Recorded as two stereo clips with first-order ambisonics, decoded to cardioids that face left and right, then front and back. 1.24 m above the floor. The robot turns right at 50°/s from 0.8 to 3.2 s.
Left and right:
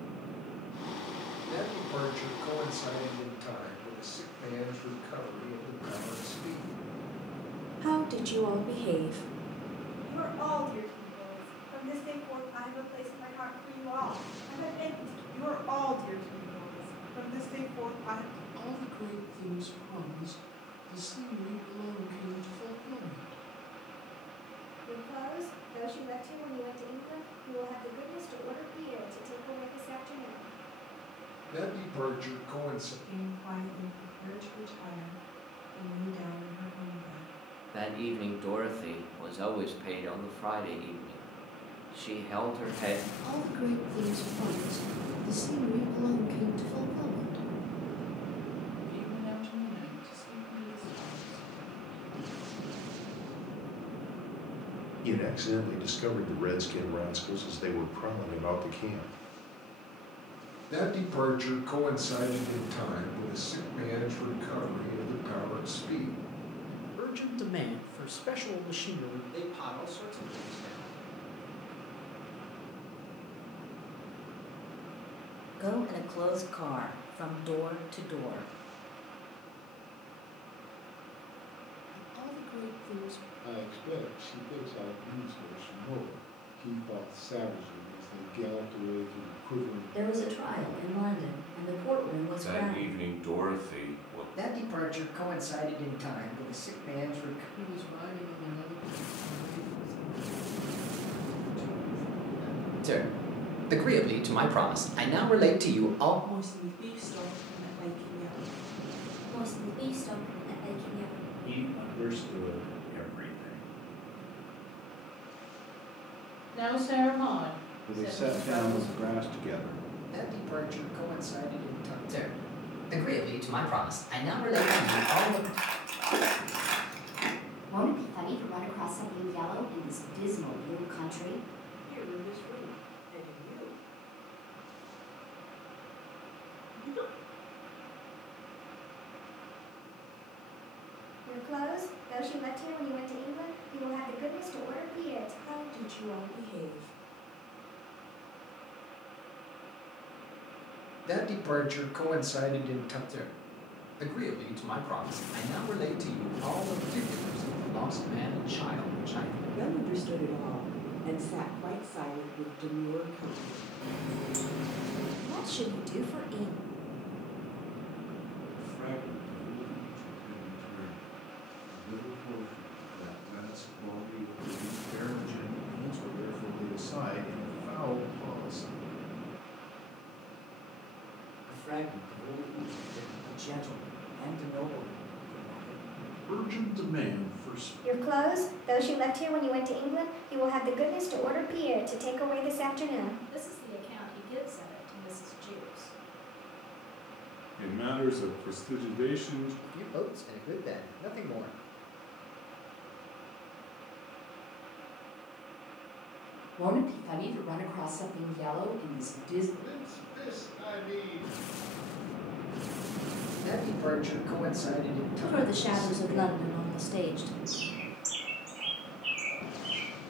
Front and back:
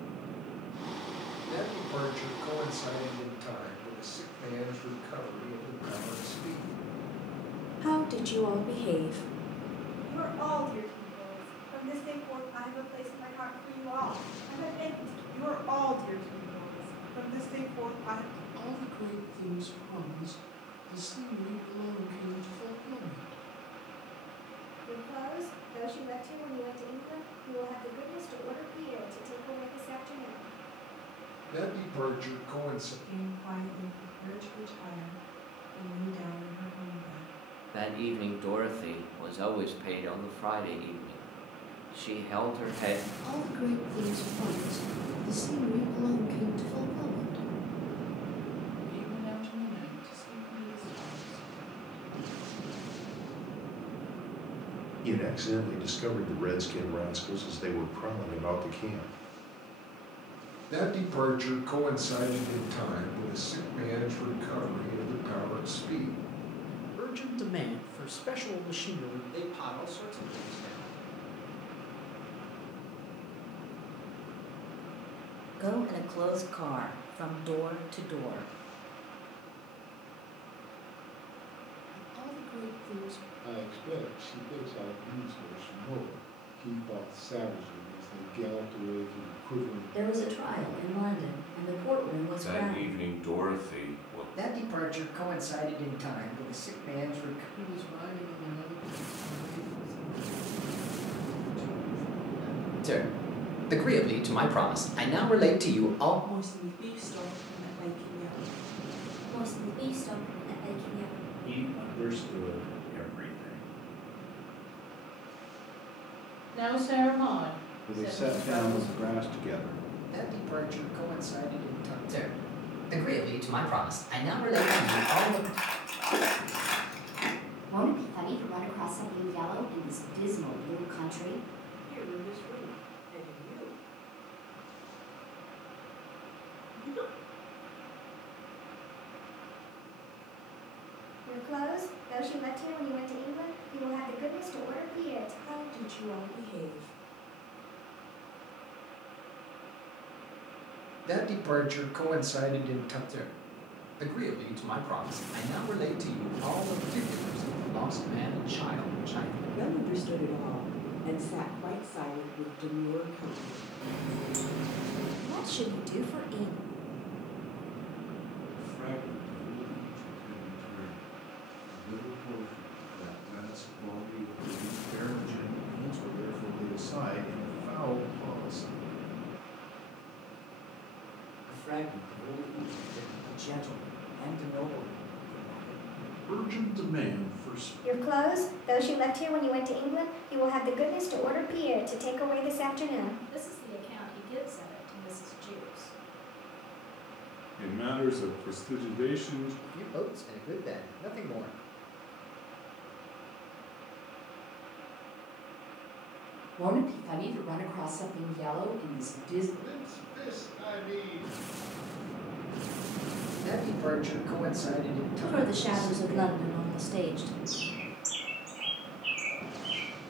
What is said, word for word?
That departure coincided in time with the sick man's recovery of the power of speed. How did you all behave? You are all dear pupils. From this day forth, I have a place in my heart for you all. I have entered. You are all dear pupils. From this day forth, I have all the great things promised. The scenery below came to fulfillment. Because, those you left here when you went to England, you will have the goodness to order Pierre to take away this afternoon. That departure coincided. Jane quietly prepared to retire and lay down in her own bed. That evening, Dorothy was always paid on the Friday evening. She held her head. All the great things promised. The scenery alone came to fulfillment. He went out in the night to sleep in the stars. He had accidentally discovered the Redskin rascals as they were prowling about the camp. That departure coincided in time with the sick man's recovery of the power of speed. Urgent demand for special machinery. They pot all sorts of things now. Go in a closed car from door to door. All the great things. I expect she thinks I've used her some more. He fought savagely as they galloped away through the quivering. There was a trial in London, and the courtroom was crowded. That evening, Dorothy. Well, that departure coincided in time with the sick man's recovery. He was riding on another. Sir, agreeably to my promise, I now relate to you all. Moisten the beef stock and that baking yellow. Moisten the beef stock and that baking yellow. He understood everything. Now, Sarah Maud. They sat down on the grass together. That departure coincided in time. Sir, agreeably to my promise, I now relate to you all the... Won't it be funny to run across something yellow in this dismal blue country? Here in this room, and in you. Your clothes, those you left here when you went to England, you will have the goodness to order Pierre. How did you all behave? That departure coincided in time. Agreeably to my promise, I now relate to you all the particulars of the lost man and child which I well understood it all, and sat quite silent with demure countenance. What should we do for Eve? A fragment of a little dream, a little portion of that last quality of the fair and gentle hands were therefore laid aside in a foul policy. Fragment of old Egypt, a gentleman and a nobleman. Urgent demand for... Your clothes, those you left here when you went to England, you will have the goodness to order Pierre to take away this afternoon. This is the account he gives of it to Missus Jewkes. In matters of prestigitation... A few boats and a good bed, nothing more. Won't it be funny to run across something yellow in this dismal... It's this I need. That departure coincided in time. For the shadows of London on the stage.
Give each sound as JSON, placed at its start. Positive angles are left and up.
{"t": 1.5, "sound": "a man speaking", "azimuth_deg": 45, "distance_m": 1.2}
{"t": 7.8, "sound": "a woman speaking", "azimuth_deg": -55, "distance_m": 0.6}
{"t": 10.1, "sound": "a woman speaking", "azimuth_deg": 130, "distance_m": 1.6}
{"t": 15.3, "sound": "a woman speaking", "azimuth_deg": 170, "distance_m": 1.6}
{"t": 18.3, "sound": "a woman speaking", "azimuth_deg": 165, "distance_m": 1.7}
{"t": 24.9, "sound": "a woman speaking", "azimuth_deg": -140, "distance_m": 1.3}
{"t": 31.5, "sound": "a man speaking", "azimuth_deg": 155, "distance_m": 1.1}
{"t": 33.0, "sound": "a woman speaking", "azimuth_deg": 170, "distance_m": 1.8}
{"t": 37.7, "sound": "a man speaking", "azimuth_deg": -160, "distance_m": 0.5}
{"t": 43.0, "sound": "a woman speaking", "azimuth_deg": 65, "distance_m": 0.8}
{"t": 48.8, "sound": "a woman speaking", "azimuth_deg": -145, "distance_m": 1.7}
{"t": 55.0, "sound": "a man speaking", "azimuth_deg": 95, "distance_m": 0.7}
{"t": 60.7, "sound": "a man speaking", "azimuth_deg": 155, "distance_m": 1.5}
{"t": 66.7, "sound": "a man speaking", "azimuth_deg": 55, "distance_m": 0.5}
{"t": 69.3, "sound": "a man speaking", "azimuth_deg": -160, "distance_m": 0.8}
{"t": 75.6, "sound": "a woman speaking", "azimuth_deg": 150, "distance_m": 0.6}
{"t": 82.0, "sound": "a woman speaking", "azimuth_deg": 100, "distance_m": 0.5}
{"t": 83.4, "sound": "a man speaking", "azimuth_deg": 110, "distance_m": 0.7}
{"t": 89.9, "sound": "a woman speaking", "azimuth_deg": -170, "distance_m": 1.4}
{"t": 92.4, "sound": "a man speaking", "azimuth_deg": -55, "distance_m": 0.7}
{"t": 94.3, "sound": "a man speaking", "azimuth_deg": 155, "distance_m": 1.4}
{"t": 97.6, "sound": "a woman speaking", "azimuth_deg": 75, "distance_m": 1.0}
{"t": 102.8, "sound": "a man speaking", "azimuth_deg": -80, "distance_m": 0.6}
{"t": 106.2, "sound": "a woman speaking", "azimuth_deg": -130, "distance_m": 1.4}
{"t": 109.3, "sound": "a woman speaking", "azimuth_deg": 160, "distance_m": 1.9}
{"t": 111.4, "sound": "a man speaking", "azimuth_deg": 105, "distance_m": 1.4}
{"t": 116.5, "sound": "a woman speaking", "azimuth_deg": 160, "distance_m": 1.8}
{"t": 117.9, "sound": "a man speaking", "azimuth_deg": -90, "distance_m": 0.5}
{"t": 120.1, "sound": "a man speaking", "azimuth_deg": -155, "distance_m": 1.1}
{"t": 122.1, "sound": "a man speaking", "azimuth_deg": 165, "distance_m": 1.9}
{"t": 124.5, "sound": "crumpling", "azimuth_deg": -75, "distance_m": 0.7}
{"t": 127.7, "sound": "a woman speaking", "azimuth_deg": 160, "distance_m": 1.6}
{"t": 131.9, "sound": "a woman speaking", "azimuth_deg": 110, "distance_m": 1.3}
{"t": 136.8, "sound": "a giggle", "azimuth_deg": 100, "distance_m": 1.2}
{"t": 141.3, "sound": "a woman speaking", "azimuth_deg": -135, "distance_m": 1.5}
{"t": 145.4, "sound": "a woman speaking", "azimuth_deg": 165, "distance_m": 1.9}
{"t": 151.1, "sound": "a man speaking", "azimuth_deg": 150, "distance_m": 0.8}
{"t": 153.1, "sound": "a man speaking", "azimuth_deg": 150, "distance_m": 1.0}
{"t": 159.6, "sound": "a woman speaking", "azimuth_deg": -40, "distance_m": 0.5}
{"t": 163.8, "sound": "a running tap", "azimuth_deg": -145, "distance_m": 1.2}
{"t": 165.2, "sound": "a woman speaking", "azimuth_deg": -165, "distance_m": 0.6}
{"t": 168.5, "sound": "a man speaking", "azimuth_deg": -140, "distance_m": 1.8}
{"t": 174.9, "sound": "a man speaking", "azimuth_deg": 150, "distance_m": 0.5}
{"t": 181.5, "sound": "a man speaking", "azimuth_deg": -150, "distance_m": 1.4}
{"t": 183.2, "sound": "a man speaking", "azimuth_deg": -20, "distance_m": 0.5}
{"t": 185.9, "sound": "a man speaking", "azimuth_deg": -145, "distance_m": 1.1}
{"t": 187.8, "sound": "a woman speaking", "azimuth_deg": -40, "distance_m": 0.8}
{"t": 193.3, "sound": "a woman speaking", "azimuth_deg": -140, "distance_m": 1.7}
{"t": 197.6, "sound": "a man speaking", "azimuth_deg": 70, "distance_m": 0.8}
{"t": 199.6, "sound": "a man speaking", "azimuth_deg": 70, "distance_m": 0.6}
{"t": 206.6, "sound": "a woman speaking", "azimuth_deg": 115, "distance_m": 1.4}
{"t": 209.6, "sound": "a man speaking", "azimuth_deg": 155, "distance_m": 1.4}
{"t": 213.4, "sound": "a man speaking", "azimuth_deg": 115, "distance_m": 0.8}
{"t": 215.2, "sound": "a woman speaking", "azimuth_deg": 110, "distance_m": 0.8}
{"t": 217.5, "sound": "a bird", "azimuth_deg": -135, "distance_m": 1.3}